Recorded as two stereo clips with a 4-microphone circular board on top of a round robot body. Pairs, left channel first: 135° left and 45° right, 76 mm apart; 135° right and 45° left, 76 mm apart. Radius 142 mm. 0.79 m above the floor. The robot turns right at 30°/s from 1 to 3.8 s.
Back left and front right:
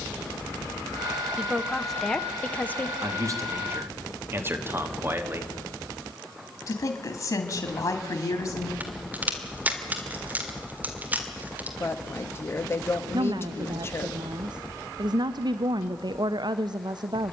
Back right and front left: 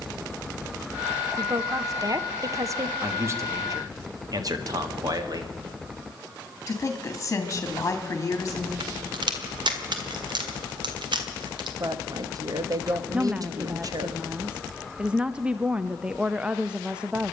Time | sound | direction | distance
1.4 | a woman speaking | 30° left | 1.2 m
3.0 | a man speaking | 10° right | 1.9 m
6.7 | a woman speaking | 170° left | 2 m
8.8 | a crack | 25° left | 1.7 m
11.8 | a woman speaking | 80° left | 1.3 m
13.1 | a woman speaking | 30° right | 0.7 m